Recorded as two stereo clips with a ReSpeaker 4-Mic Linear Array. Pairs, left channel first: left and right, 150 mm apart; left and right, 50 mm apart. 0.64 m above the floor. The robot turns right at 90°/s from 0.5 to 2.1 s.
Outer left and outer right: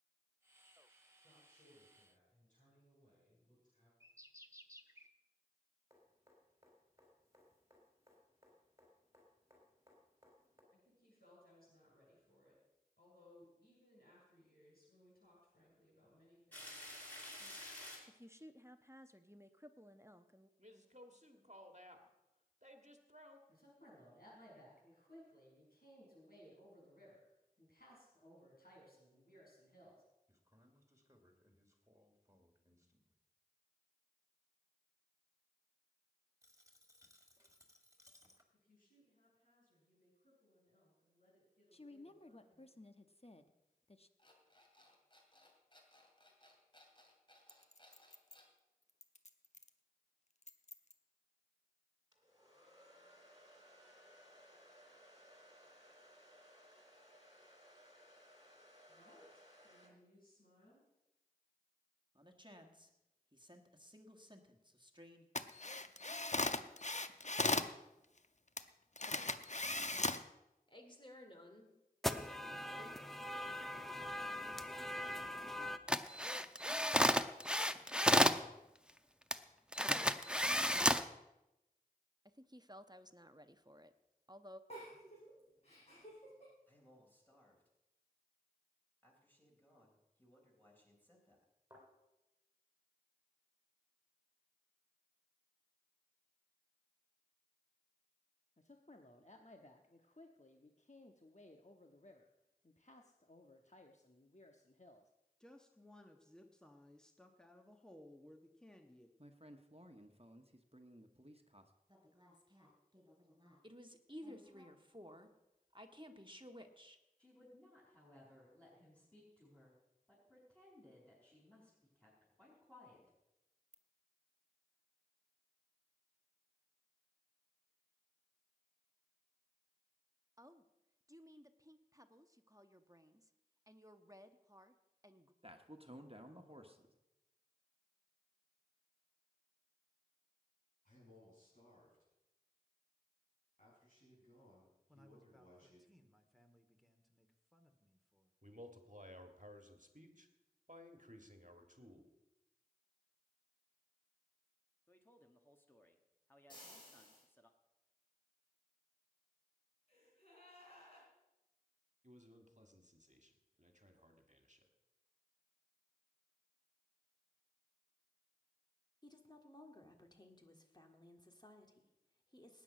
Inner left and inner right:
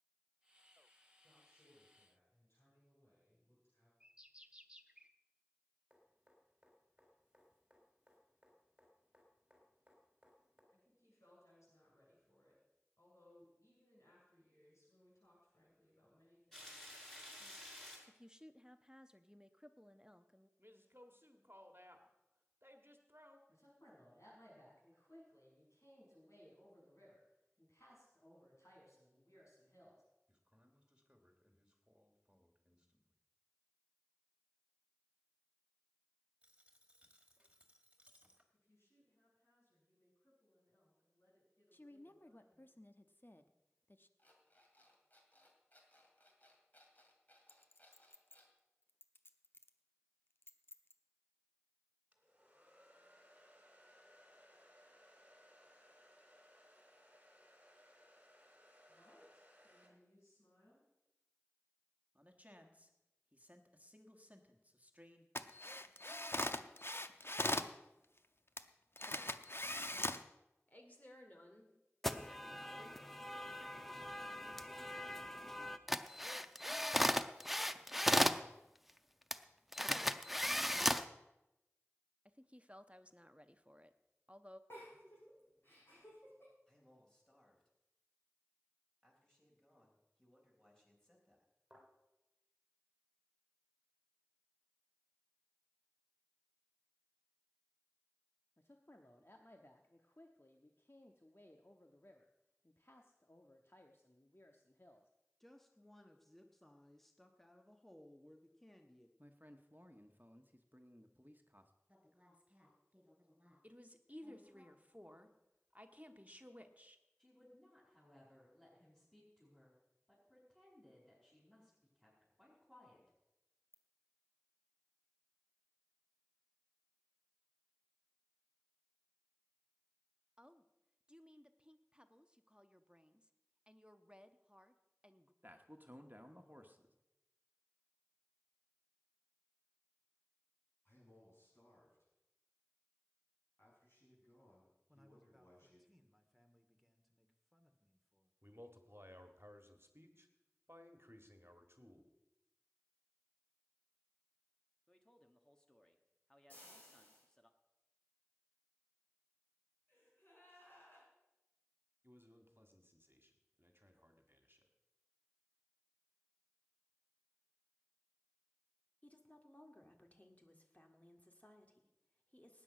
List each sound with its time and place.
1.2 s a man speaking: 50° left, 8.5 m; by 3.9 s 125° left, 8.5 m
4.0 s a bird: 20° right (ahead or behind), 0.8 m
5.9 s dripping: 20° right (ahead or behind), 3.5 m
10.7 s a woman speaking: 85° left, 7.5 m
16.5 s frying: 10° left (ahead or behind), 6 m
18.1 s a woman speaking: 15° right (ahead or behind), 0.7 m
20.6 s a woman speaking: 50° right (ahead or behind), 1.5 m
23.5 s a man speaking: 80° left, 6.5 m
30.3 s a man speaking: 20° right (ahead or behind), 2.5 m
36.4 s a dropped coin: 20° right (ahead or behind), 1.7 m
38.5 s a woman speaking: 65° left (ahead or behind), 6.5 m
41.7 s a woman speaking: 45° left (ahead or behind), 0.8 m
44.2 s an alarm clock: 35° left (ahead or behind), 2.5 m
47.5 s a clink: 50° left (ahead or behind), 0.9 m
52.1 s a hair dryer: 25° right (ahead or behind), 3 m
58.9 s a woman speaking: 75° left (ahead or behind), 5 m
62.1 s a man speaking: 30° right (ahead or behind), 1.4 m
65.3 s a drill: 50° left (ahead or behind), 0.6 m
70.7 s a woman speaking: 35° left (ahead or behind), 1.9 m
72.0 s an alarm: centre (ahead or behind), 0.7 m
75.9 s a drill: 5° right (ahead or behind), 0.5 m
82.2 s a woman speaking: 25° right (ahead or behind), 0.6 m
84.7 s a giggle: 45° left (ahead or behind), 8 m
86.7 s a man speaking: 10° left (ahead or behind), 3.5 m
91.7 s a thud: 10° right (ahead or behind), 6.5 m
98.6 s a man speaking: 50° left (ahead or behind), 0.8 m
105.4 s a woman speaking: 5° left (ahead or behind), 1.0 m
109.2 s a man speaking: 40° right (ahead or behind), 1.1 m
111.9 s a woman speaking: 25° right (ahead or behind), 4 m
113.6 s a woman speaking: 30° right (ahead or behind), 1.2 m
117.2 s a woman speaking: 10° left (ahead or behind), 5 m
123.7 s a ringtone: 55° right (ahead or behind), 0.9 m
130.4 s a woman speaking: 20° right (ahead or behind), 0.8 m
135.4 s a man speaking: 40° right (ahead or behind), 1.1 m
140.8 s a man speaking: 60° left (ahead or behind), 6.5 m
144.9 s a man speaking: centre (ahead or behind), 1.5 m
148.4 s a man speaking: 55° right (ahead or behind), 1.5 m
154.9 s a man speaking: 15° left (ahead or behind), 1.3 m
156.5 s frying: 30° left (ahead or behind), 8.5 m
159.9 s a gasp: 45° left (ahead or behind), 4.5 m
162.0 s a man speaking: 55° right (ahead or behind), 1.7 m
169.0 s a woman speaking: 30° left (ahead or behind), 1.6 m